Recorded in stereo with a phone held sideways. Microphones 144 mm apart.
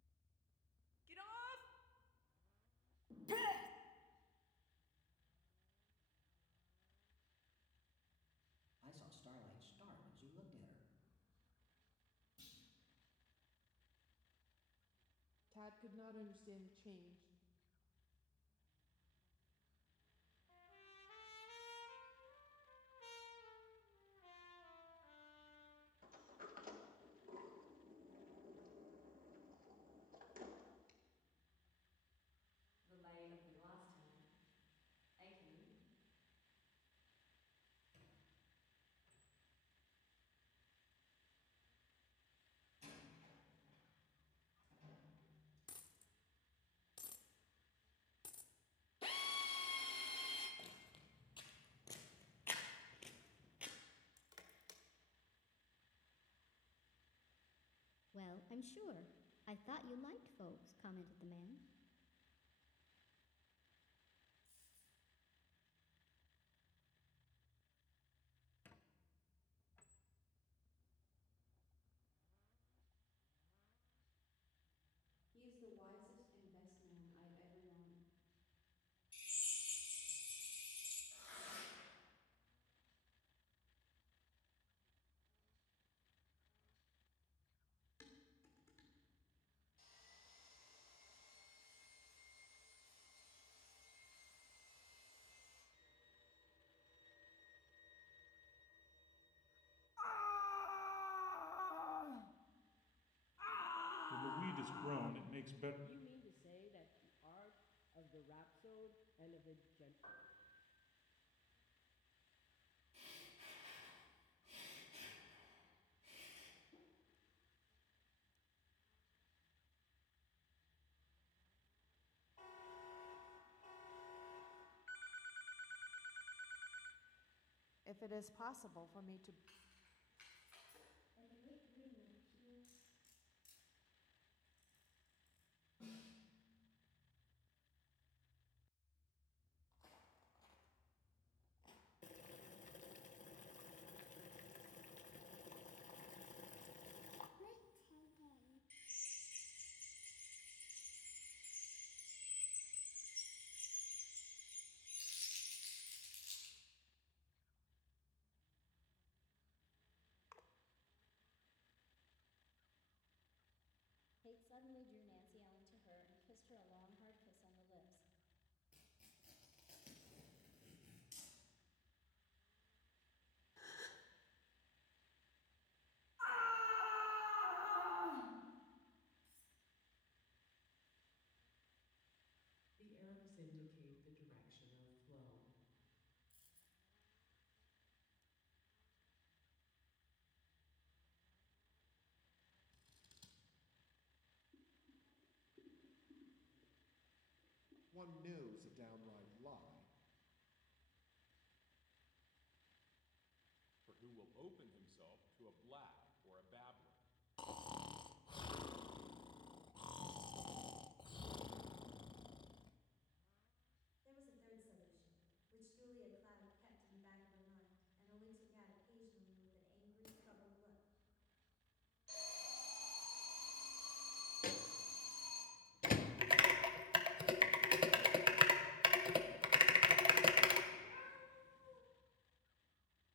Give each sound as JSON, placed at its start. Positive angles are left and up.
{"t": 1.1, "sound": "a shout", "side_deg": -15, "distance_m": 1.3}
{"t": 3.1, "sound": "a shout", "side_deg": -30, "distance_m": 1.2}
{"t": 8.8, "sound": "a man speaking", "side_deg": -45, "distance_m": 2.5}
{"t": 12.4, "sound": "a clunk", "side_deg": -30, "distance_m": 5.0}
{"t": 15.5, "sound": "a woman speaking", "side_deg": -35, "distance_m": 0.8}
{"t": 20.5, "sound": "a trumpet", "side_deg": 40, "distance_m": 1.5}
{"t": 26.0, "sound": "a sliding door", "side_deg": -70, "distance_m": 1.7}
{"t": 32.8, "sound": "a woman speaking", "side_deg": -30, "distance_m": 7.0}
{"t": 37.9, "sound": "a squeak", "side_deg": -50, "distance_m": 4.5}
{"t": 42.8, "sound": "a door slam", "side_deg": -50, "distance_m": 7.0}
{"t": 45.7, "sound": "a dropped coin", "side_deg": 30, "distance_m": 1.0}
{"t": 49.0, "sound": "a drill", "side_deg": 35, "distance_m": 1.8}
{"t": 50.6, "sound": "footsteps", "side_deg": 40, "distance_m": 3.0}
{"t": 54.2, "sound": "crushing", "side_deg": -30, "distance_m": 1.6}
{"t": 58.1, "sound": "a woman speaking", "side_deg": 50, "distance_m": 0.6}
{"t": 64.5, "sound": "a dropped coin", "side_deg": 40, "distance_m": 6.0}
{"t": 68.7, "sound": "a squeak", "side_deg": 15, "distance_m": 1.0}
{"t": 75.3, "sound": "a woman speaking", "side_deg": 35, "distance_m": 3.0}
{"t": 79.1, "sound": "a drill", "side_deg": 30, "distance_m": 5.5}
{"t": 81.1, "sound": "tearing paper", "side_deg": 10, "distance_m": 8.0}
{"t": 88.0, "sound": "dishes clattering", "side_deg": 15, "distance_m": 3.0}
{"t": 89.8, "sound": "sawing", "side_deg": 75, "distance_m": 6.5}
{"t": 95.7, "sound": "a violin", "side_deg": 45, "distance_m": 5.0}
{"t": 100.0, "sound": "a scream", "side_deg": 20, "distance_m": 0.6}
{"t": 104.1, "sound": "a man speaking", "side_deg": -55, "distance_m": 1.3}
{"t": 105.8, "sound": "a man speaking", "side_deg": 55, "distance_m": 0.7}
{"t": 110.0, "sound": "a piano", "side_deg": 45, "distance_m": 4.0}
{"t": 112.9, "sound": "breathing", "side_deg": -45, "distance_m": 2.5}
{"t": 116.7, "sound": "a whoosh", "side_deg": 40, "distance_m": 3.0}
{"t": 122.4, "sound": "a buzzer", "side_deg": 60, "distance_m": 2.5}
{"t": 124.9, "sound": "a phone ringing", "side_deg": 15, "distance_m": 0.9}
{"t": 127.9, "sound": "a woman speaking", "side_deg": 20, "distance_m": 0.6}
{"t": 129.5, "sound": "keys jangling", "side_deg": -10, "distance_m": 8.5}
{"t": 131.2, "sound": "a woman speaking", "side_deg": 45, "distance_m": 3.0}
{"t": 132.6, "sound": "cutlery clinking", "side_deg": 75, "distance_m": 5.0}
{"t": 135.8, "sound": "a snare drum", "side_deg": 10, "distance_m": 8.0}
{"t": 139.7, "sound": "footsteps", "side_deg": 20, "distance_m": 3.0}
{"t": 142.0, "sound": "boiling", "side_deg": 55, "distance_m": 0.9}
{"t": 147.4, "sound": "a child speaking", "side_deg": 60, "distance_m": 1.0}
{"t": 148.7, "sound": "a drill", "side_deg": 10, "distance_m": 1.5}
{"t": 155.0, "sound": "crumpling", "side_deg": 50, "distance_m": 6.0}
{"t": 160.3, "sound": "a splash", "side_deg": 15, "distance_m": 0.7}
{"t": 164.2, "sound": "a woman speaking", "side_deg": 40, "distance_m": 1.7}
{"t": 168.7, "sound": "tearing paper", "side_deg": -5, "distance_m": 4.5}
{"t": 171.1, "sound": "crumpling", "side_deg": -55, "distance_m": 3.5}
{"t": 173.6, "sound": "a gasp", "side_deg": 20, "distance_m": 1.0}
{"t": 176.2, "sound": "a scream", "side_deg": -20, "distance_m": 4.5}
{"t": 179.2, "sound": "cutlery clinking", "side_deg": -15, "distance_m": 4.0}
{"t": 182.8, "sound": "a woman speaking", "side_deg": 85, "distance_m": 4.0}
{"t": 186.3, "sound": "a dropped coin", "side_deg": -35, "distance_m": 1.8}
{"t": 192.7, "sound": "scissors", "side_deg": -35, "distance_m": 2.0}
{"t": 194.5, "sound": "boiling", "side_deg": -40, "distance_m": 2.0}
{"t": 197.9, "sound": "a man speaking", "side_deg": -65, "distance_m": 1.4}
{"t": 203.9, "sound": "a man speaking", "side_deg": -35, "distance_m": 1.2}
{"t": 207.4, "sound": "snoring", "side_deg": 30, "distance_m": 0.6}
{"t": 214.1, "sound": "a woman speaking", "side_deg": -15, "distance_m": 6.0}
{"t": 220.1, "sound": "a gunshot", "side_deg": 70, "distance_m": 1.6}
{"t": 222.1, "sound": "an alarm", "side_deg": 40, "distance_m": 9.0}
{"t": 224.4, "sound": "a microwave", "side_deg": 70, "distance_m": 0.7}
{"t": 225.8, "sound": "typing on a keyboard", "side_deg": -35, "distance_m": 1.0}
{"t": 230.7, "sound": "a cat meowing", "side_deg": -55, "distance_m": 4.0}